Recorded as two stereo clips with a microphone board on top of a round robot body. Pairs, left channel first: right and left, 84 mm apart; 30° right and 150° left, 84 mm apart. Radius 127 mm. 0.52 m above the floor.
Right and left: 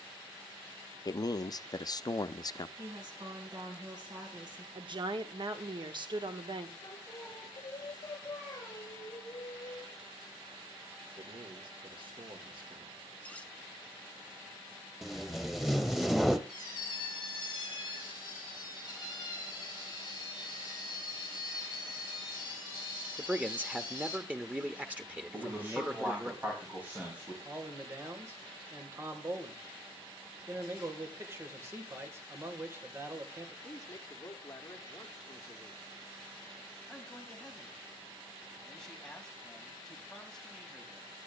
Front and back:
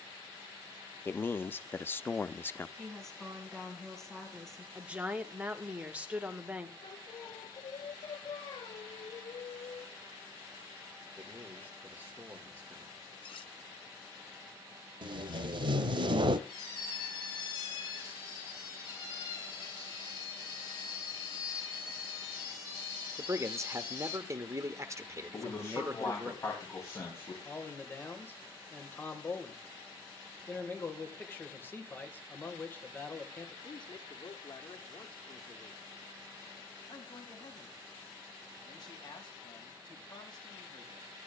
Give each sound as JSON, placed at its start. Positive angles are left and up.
{"t": 1.1, "sound": "a man speaking", "azimuth_deg": -90, "distance_m": 0.8}
{"t": 2.8, "sound": "a woman speaking", "azimuth_deg": 55, "distance_m": 5.0}
{"t": 4.8, "sound": "a woman speaking", "azimuth_deg": 75, "distance_m": 1.8}
{"t": 6.8, "sound": "singing", "azimuth_deg": -40, "distance_m": 8.5}
{"t": 11.2, "sound": "a man speaking", "azimuth_deg": 80, "distance_m": 2.5}
{"t": 13.2, "sound": "cutlery clinking", "azimuth_deg": -15, "distance_m": 1.6}
{"t": 15.0, "sound": "tape being pulled", "azimuth_deg": 175, "distance_m": 0.8}
{"t": 16.5, "sound": "a squeak", "azimuth_deg": -55, "distance_m": 4.5}
{"t": 23.2, "sound": "a man speaking", "azimuth_deg": 145, "distance_m": 1.4}
{"t": 25.3, "sound": "a man speaking", "azimuth_deg": 20, "distance_m": 5.5}
{"t": 27.4, "sound": "a man speaking", "azimuth_deg": 35, "distance_m": 3.5}
{"t": 33.6, "sound": "a woman speaking", "azimuth_deg": -45, "distance_m": 2.5}
{"t": 36.9, "sound": "a man speaking", "azimuth_deg": -5, "distance_m": 4.5}